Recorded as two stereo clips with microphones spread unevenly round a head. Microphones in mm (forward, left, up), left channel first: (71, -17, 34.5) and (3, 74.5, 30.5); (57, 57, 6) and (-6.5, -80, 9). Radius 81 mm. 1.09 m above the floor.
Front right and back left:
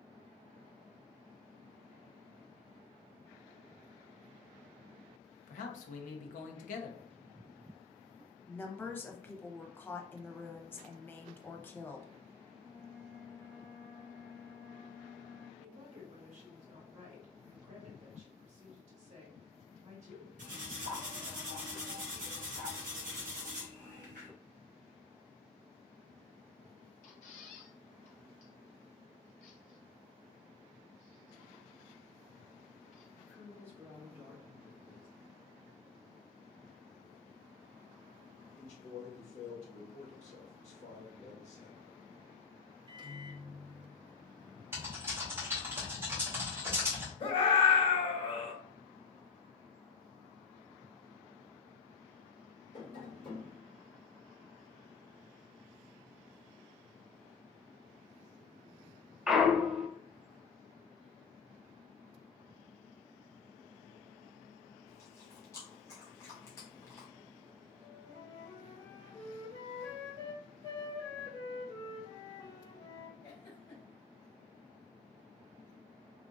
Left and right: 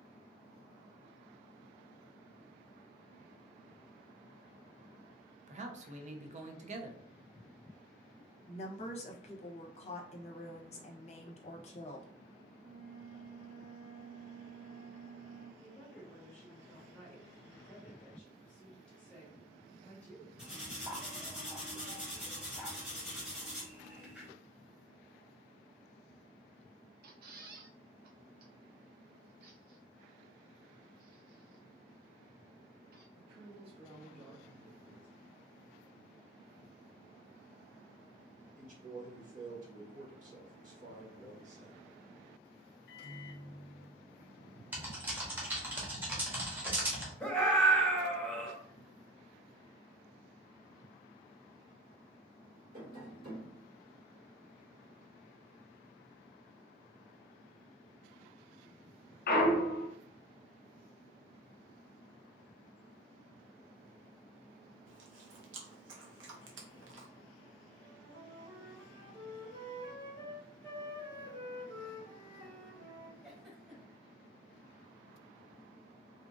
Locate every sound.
5.5 s a man speaking: 70° right, 0.6 m
8.5 s a woman speaking: 20° left, 0.8 m
12.6 s a flute: 115° right, 1.8 m
15.6 s a woman speaking: 145° left, 0.8 m
20.4 s cutlery clinking: 160° left, 0.9 m
27.0 s a squeak: 90° right, 0.5 m
33.2 s a woman speaking: 165° right, 0.7 m
38.6 s a man speaking: 80° right, 1.3 m
42.9 s a microwave: 80° left, 0.6 m
44.7 s typing on a keyboard: 175° right, 0.8 m
47.2 s a scream: 15° right, 1.1 m
52.7 s tapping: 105° right, 1.9 m
59.3 s a clunk: 40° left, 0.6 m
64.9 s chewing: 125° right, 0.6 m
67.8 s a flute: 105° right, 1.6 m
73.2 s a giggle: 25° right, 1.1 m